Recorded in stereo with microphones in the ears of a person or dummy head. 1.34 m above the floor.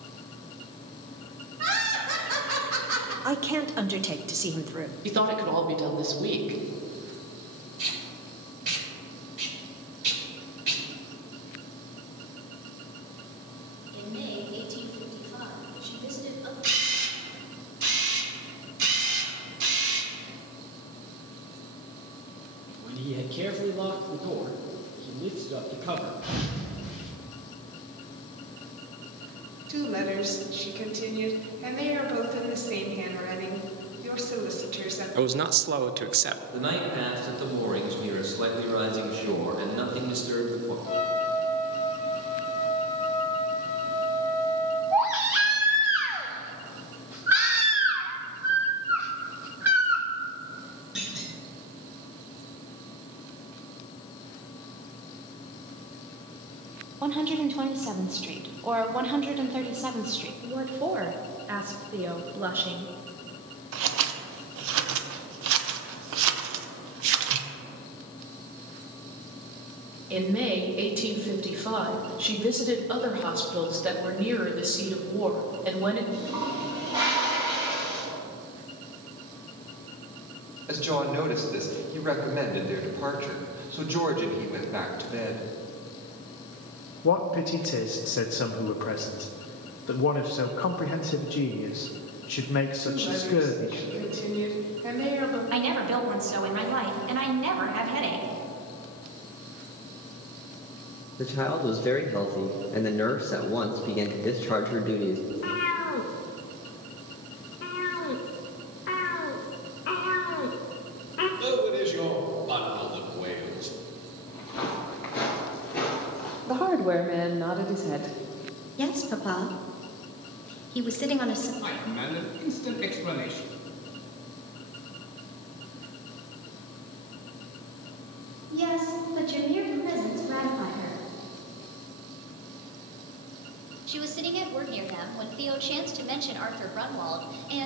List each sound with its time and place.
1.6 s laughter: 85° right, 3 m
3.2 s a woman speaking: 15° right (ahead or behind), 0.5 m
5.0 s a woman speaking: 50° right (ahead or behind), 1.5 m
7.8 s tape being pulled: 50° right (ahead or behind), 4 m
13.9 s a woman speaking: 85° right, 3.5 m
16.6 s a camera shutter: 60° right (ahead or behind), 2.5 m
22.8 s a man speaking: 25° right (ahead or behind), 0.9 m
26.2 s a thud: 20° right (ahead or behind), 0.9 m
29.7 s a woman speaking: 50° right (ahead or behind), 2.5 m
35.1 s a man speaking: 50° right (ahead or behind), 0.5 m
36.5 s a man speaking: 70° right (ahead or behind), 1.4 m
40.9 s a trumpet: 35° left (ahead or behind), 0.9 m
44.9 s a baby crying: 10° right (ahead or behind), 1.1 m
51.0 s a clunk: centre (ahead or behind), 1.7 m
57.0 s a woman speaking: 10° right (ahead or behind), 0.6 m
60.4 s a woman speaking: 10° right (ahead or behind), 0.7 m
63.7 s scissors: 70° right (ahead or behind), 0.7 m
70.1 s a woman speaking: 5° right (ahead or behind), 1.6 m
76.1 s a toilet flushing: 15° right (ahead or behind), 3 m
80.7 s a woman speaking: 15° right (ahead or behind), 1.8 m
87.0 s a man speaking: 60° left (ahead or behind), 0.6 m
92.8 s a woman speaking: 15° right (ahead or behind), 2.5 m
95.5 s a woman speaking: 70° right (ahead or behind), 1.6 m
101.2 s a man speaking: 15° left (ahead or behind), 0.7 m
105.3 s a cat meowing: 35° left (ahead or behind), 0.7 m
111.4 s a man speaking: 35° right (ahead or behind), 2.5 m
114.3 s footsteps: 15° left (ahead or behind), 1.3 m; by 116.4 s 5° left (ahead or behind), 2 m
116.5 s a woman speaking: 5° right (ahead or behind), 0.6 m
118.8 s a woman speaking: 5° left (ahead or behind), 1.1 m
121.6 s a man speaking: 45° left (ahead or behind), 1.4 m
128.5 s a woman speaking: 80° right, 1.5 m
133.9 s a woman speaking: 70° right (ahead or behind), 1.0 m